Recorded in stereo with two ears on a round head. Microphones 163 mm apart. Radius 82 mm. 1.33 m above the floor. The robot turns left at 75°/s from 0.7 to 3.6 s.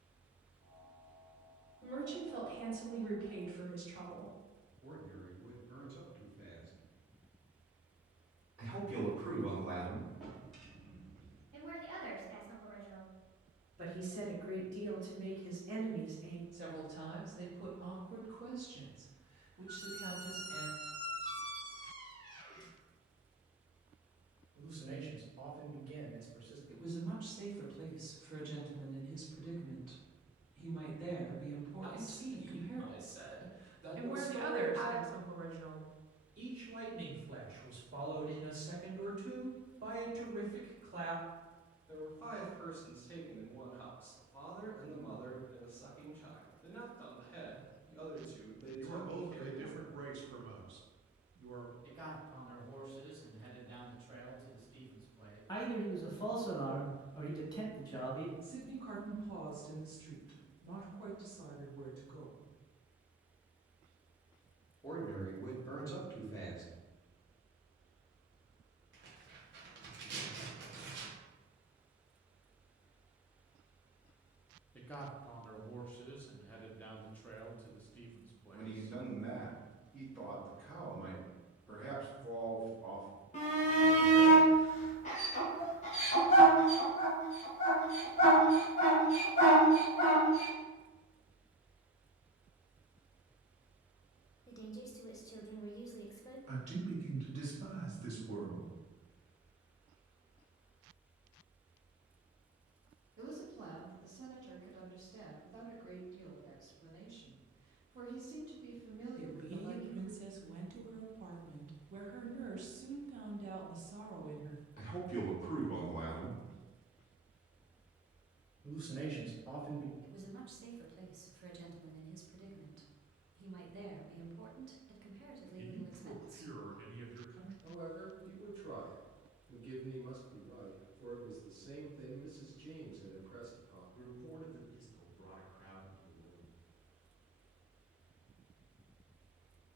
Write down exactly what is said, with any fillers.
The merchant felt handsomely repaid for his trouble. Ordinary wood burns up too fast. I hope you'll approve, Uncle Adam. And where are the others? Asked Uncle Reginald. But he said a great deal to make his enemies angry. Several times they put awkward questions, which the Countess and... Hallucinations often begin as persistent. It was a much safer place for a gentleman in his predicament. He might there be important. I see you, I said. That and where are the others? Asked Uncle Reginald. Each lightning flash was followed in a second or two by a terrific clap. There were five persons taken in one house, the father and the mother and a sucking child. They knocked on the head. The other two, they were both a different race from us. You are. They got upon their horses and headed down the trail to the Stevens place. Either he was a false alarm or he did tempt the child. Sidney Carton paused in the street, not quite decided where to go. Ordinary wood burns up too fast. They got upon their horses and headed down the trail to the Stevens place. When he'd done that, he thought the cow might perhaps fall off. The dangers to which children were usually exposed. I do begin to despise this world. It was a plan that the senator could understand without a great deal of explanation, for he seemed to be familiar with the lady princess went to her apartment, where her nurse soon found out the sorrow in her. I hope you'll approve, Uncle Adam. Hallucinations often be. It was a much safer place for a gentleman in his predicament. He might there be important at comparatively little expense. Cure any of your country. However, he would try. Forgive me, must be right, for it was the same thing Missus James had impressed upon. The report of the pistol brought a crowd into the room.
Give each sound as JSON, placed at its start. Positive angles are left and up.
{"t": 1.8, "sound": "a woman speaking", "azimuth_deg": 5, "distance_m": 1.7}
{"t": 4.8, "sound": "a man speaking", "side_deg": -35, "distance_m": 1.7}
{"t": 8.6, "sound": "a man speaking", "side_deg": -20, "distance_m": 1.4}
{"t": 10.2, "sound": "a drawer", "side_deg": 0, "distance_m": 0.9}
{"t": 11.5, "sound": "a woman speaking", "side_deg": -45, "distance_m": 1.6}
{"t": 13.8, "sound": "a woman speaking", "side_deg": -40, "distance_m": 1.7}
{"t": 16.5, "sound": "a woman speaking", "side_deg": -60, "distance_m": 0.9}
{"t": 19.7, "sound": "a squeak", "side_deg": 25, "distance_m": 0.5}
{"t": 24.6, "sound": "a man speaking", "side_deg": -40, "distance_m": 1.3}
{"t": 26.7, "sound": "a woman speaking", "side_deg": -45, "distance_m": 1.4}
{"t": 31.8, "sound": "a man speaking", "side_deg": -40, "distance_m": 1.5}
{"t": 34.0, "sound": "a woman speaking", "side_deg": -80, "distance_m": 0.7}
{"t": 36.4, "sound": "a man speaking", "side_deg": -40, "distance_m": 1.6}
{"t": 41.9, "sound": "a man speaking", "side_deg": 10, "distance_m": 0.9}
{"t": 48.8, "sound": "a man speaking", "side_deg": -65, "distance_m": 0.5}
{"t": 51.8, "sound": "a man speaking", "side_deg": -35, "distance_m": 2.0}
{"t": 55.5, "sound": "a man speaking", "side_deg": 20, "distance_m": 0.8}
{"t": 58.4, "sound": "a woman speaking", "side_deg": -65, "distance_m": 1.1}
{"t": 64.8, "sound": "a man speaking", "side_deg": 20, "distance_m": 0.8}
{"t": 68.9, "sound": "tearing paper", "side_deg": -65, "distance_m": 1.0}
{"t": 74.7, "sound": "a man speaking", "side_deg": 10, "distance_m": 0.5}
{"t": 78.5, "sound": "a man speaking", "side_deg": 5, "distance_m": 0.9}
{"t": 83.3, "sound": "a shout", "side_deg": 40, "distance_m": 0.8}
{"t": 94.5, "sound": "a woman speaking", "side_deg": 20, "distance_m": 0.5}
{"t": 96.5, "sound": "a man speaking", "side_deg": -40, "distance_m": 1.3}
{"t": 103.2, "sound": "a woman speaking", "side_deg": -40, "distance_m": 1.1}
{"t": 109.2, "sound": "a woman speaking", "side_deg": -45, "distance_m": 0.7}
{"t": 114.8, "sound": "a man speaking", "side_deg": 40, "distance_m": 1.1}
{"t": 118.6, "sound": "a man speaking", "side_deg": 0, "distance_m": 1.5}
{"t": 120.0, "sound": "a woman speaking", "side_deg": -60, "distance_m": 0.8}
{"t": 125.6, "sound": "a man speaking", "side_deg": -60, "distance_m": 1.0}
{"t": 127.6, "sound": "a man speaking", "side_deg": -35, "distance_m": 1.4}
{"t": 133.9, "sound": "a man speaking", "side_deg": 30, "distance_m": 0.6}